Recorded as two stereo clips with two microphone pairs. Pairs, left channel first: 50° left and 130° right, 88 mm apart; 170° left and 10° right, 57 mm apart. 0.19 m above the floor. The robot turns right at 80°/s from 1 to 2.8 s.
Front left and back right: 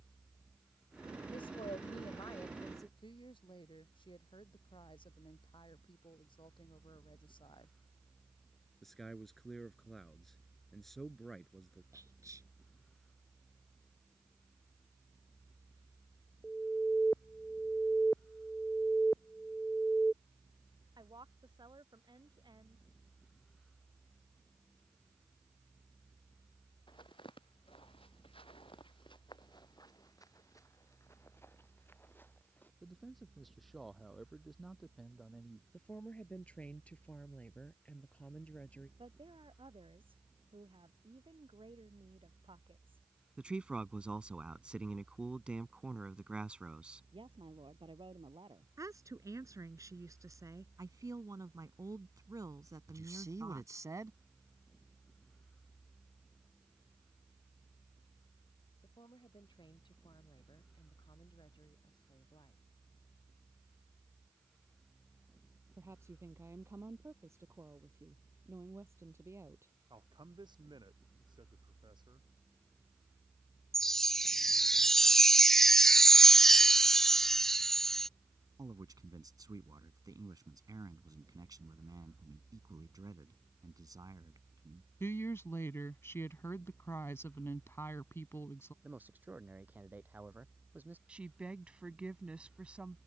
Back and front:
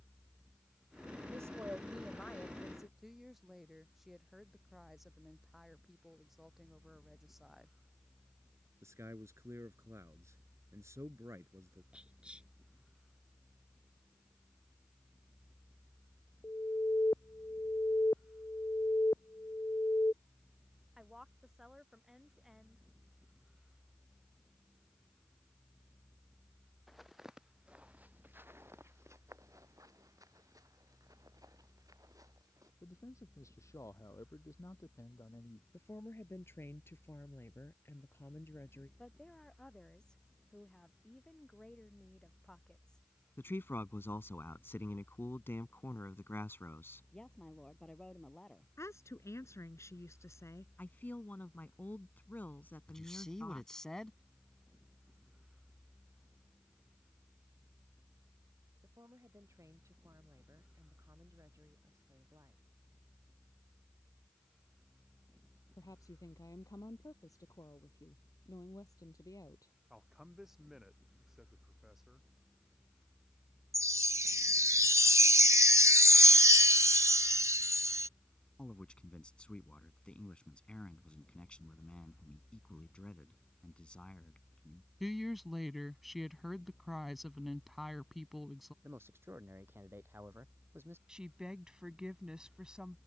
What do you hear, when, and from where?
1.3 s a woman speaking: 20° left; by 2.9 s 140° left
3.0 s a woman speaking: 75° left
8.8 s a man speaking: 35° right
11.9 s whispering: 80° right
16.4 s an alarm: 135° left
21.0 s a woman speaking: 95° right
26.9 s footsteps: 80° left; by 32.7 s 20° right
32.8 s a man speaking: 140° left
35.7 s a woman speaking: 125° left
39.0 s a woman speaking: 115° right
43.4 s a man speaking: 155° left
47.1 s a woman speaking: 115° right
48.8 s a woman speaking: 175° right
50.8 s a woman speaking: 150° right
52.9 s a man speaking: 115° right
58.8 s a woman speaking: 20° left
65.8 s a woman speaking: 170° left
69.9 s a man speaking: 95° right
73.7 s a chime: 35° right
78.6 s a man speaking: 125° right
85.0 s a woman speaking: 75° left
88.8 s a man speaking: 60° right
91.1 s a woman speaking: 70° right